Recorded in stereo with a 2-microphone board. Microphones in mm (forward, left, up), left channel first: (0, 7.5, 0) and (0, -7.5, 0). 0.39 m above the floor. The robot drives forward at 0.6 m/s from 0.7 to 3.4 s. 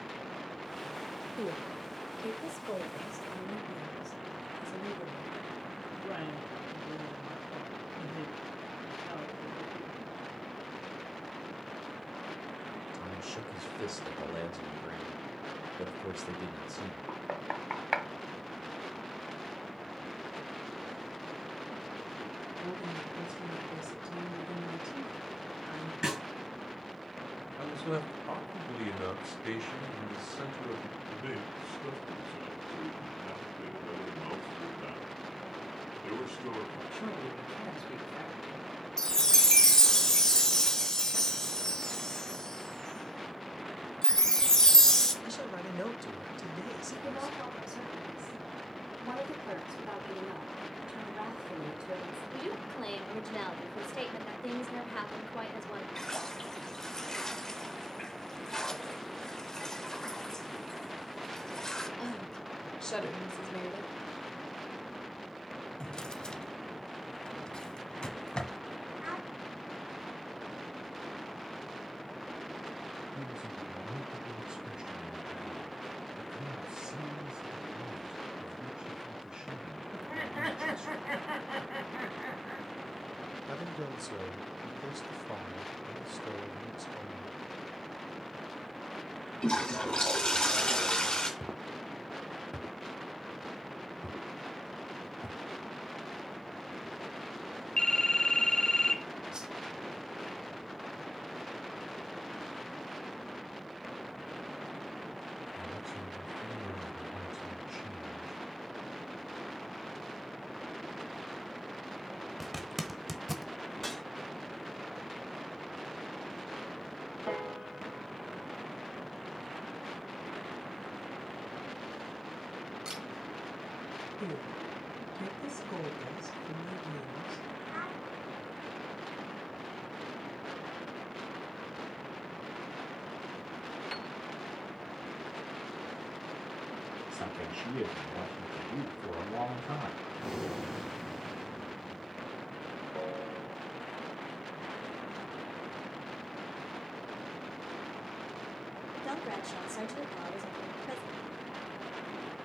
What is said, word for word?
Here, take this photos on the videos as a legal record. Right. Tom shook his fist at the lads on the ground, but of course they did not see him. Welcome to Christmas at September nineteenth. I was left awkwardly enough stationed in the center of the debate, stuffed himself to navigate away most of the time. They were stored surely the can't speak fact. I shall write a note to her today. You can all help us service. One of the clerks, without giving up, turned wrathfully to Elise. You claim originality for the statement that things never happen quite as one expects. Shuddered Missus Meredith. Having done so, he placed the fire on the stove in its own. Here, take this gold dust from my ears. Something she has been wanting to do for a long time. Don Bradshaw, Sergeant at Law, was a former president.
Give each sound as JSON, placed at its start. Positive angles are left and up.
{"t": 1.4, "sound": "a woman speaking", "side_deg": 25, "distance_m": 1.0}
{"t": 6.0, "sound": "a woman speaking", "side_deg": -75, "distance_m": 4.5}
{"t": 12.9, "sound": "a man speaking", "side_deg": -25, "distance_m": 0.9}
{"t": 17.1, "sound": "knocking", "side_deg": -5, "distance_m": 0.7}
{"t": 22.6, "sound": "a woman speaking", "side_deg": -60, "distance_m": 4.5}
{"t": 26.0, "sound": "a snare drum", "side_deg": -35, "distance_m": 5.5}
{"t": 27.6, "sound": "a man speaking", "side_deg": -25, "distance_m": 2.0}
{"t": 31.1, "sound": "a man speaking", "side_deg": -35, "distance_m": 3.5}
{"t": 36.9, "sound": "a man speaking", "side_deg": 55, "distance_m": 3.0}
{"t": 39.0, "sound": "a chime", "side_deg": 40, "distance_m": 1.0}
{"t": 45.2, "sound": "a man speaking", "side_deg": 20, "distance_m": 1.2}
{"t": 46.9, "sound": "a woman speaking", "side_deg": -75, "distance_m": 5.0}
{"t": 52.3, "sound": "a woman speaking", "side_deg": 35, "distance_m": 1.5}
{"t": 56.0, "sound": "a splash", "side_deg": 35, "distance_m": 0.9}
{"t": 62.0, "sound": "a woman speaking", "side_deg": 45, "distance_m": 1.4}
{"t": 65.8, "sound": "a drawer", "side_deg": 65, "distance_m": 1.2}
{"t": 69.0, "sound": "a child speaking", "side_deg": -60, "distance_m": 1.8}
{"t": 73.1, "sound": "a man speaking", "side_deg": -65, "distance_m": 2.0}
{"t": 79.9, "sound": "laughter", "side_deg": -10, "distance_m": 4.0}
{"t": 83.5, "sound": "a man speaking", "side_deg": 5, "distance_m": 0.8}
{"t": 89.4, "sound": "a toilet flushing", "side_deg": 75, "distance_m": 2.5}
{"t": 91.4, "sound": "footsteps", "side_deg": -20, "distance_m": 1.0}
{"t": 97.8, "sound": "a phone ringing", "side_deg": 75, "distance_m": 2.0}
{"t": 99.3, "sound": "a whoosh", "side_deg": -60, "distance_m": 1.2}
{"t": 105.5, "sound": "a man speaking", "side_deg": -20, "distance_m": 4.5}
{"t": 112.4, "sound": "a zipper", "side_deg": 0, "distance_m": 1.1}
{"t": 113.7, "sound": "a whoosh", "side_deg": 10, "distance_m": 0.5}
{"t": 117.3, "sound": "a piano", "side_deg": -55, "distance_m": 3.0}
{"t": 122.8, "sound": "a camera shutter", "side_deg": -55, "distance_m": 5.0}
{"t": 124.2, "sound": "a woman speaking", "side_deg": 40, "distance_m": 2.5}
{"t": 127.7, "sound": "a child speaking", "side_deg": -80, "distance_m": 2.5}
{"t": 133.9, "sound": "a piano", "side_deg": 15, "distance_m": 0.6}
{"t": 137.1, "sound": "a man speaking", "side_deg": -75, "distance_m": 3.5}
{"t": 140.2, "sound": "breathing", "side_deg": -35, "distance_m": 2.5}
{"t": 142.9, "sound": "a piano", "side_deg": 45, "distance_m": 2.0}
{"t": 149.0, "sound": "a woman speaking", "side_deg": 25, "distance_m": 1.2}